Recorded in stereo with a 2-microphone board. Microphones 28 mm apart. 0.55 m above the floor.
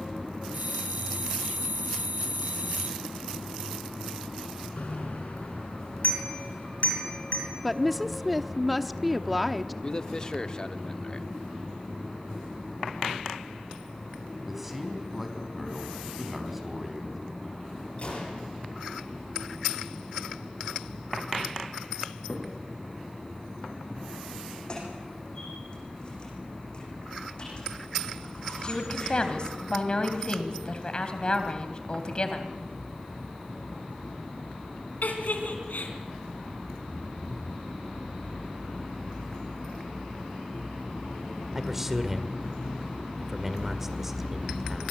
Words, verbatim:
But Missus Smith must be obliged. Who the Fisher? Shouted Ventnor. It seemed like a girl who had a story. She would confound us by knowing things that were out of our range altogether. I pursued him for many months. This has been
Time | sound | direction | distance
0.5 | a bell | 75° right (ahead or behind) | 3.5 m
4.8 | a bicycle bell | 60° left (ahead or behind) | 5 m
7.6 | a woman speaking | 5° right (ahead or behind) | 0.7 m
9.8 | a man speaking | 25° left (ahead or behind) | 0.9 m
14.5 | a man speaking | 5° right (ahead or behind) | 3.5 m
18.0 | a gunshot | 45° left (ahead or behind) | 7.5 m
22.3 | a crack | 35° left (ahead or behind) | 8.5 m
28.6 | a woman speaking | 35° left (ahead or behind) | 3 m
35.0 | a giggle | 80° left | 3.5 m
41.5 | a man speaking | 10° right (ahead or behind) | 1.7 m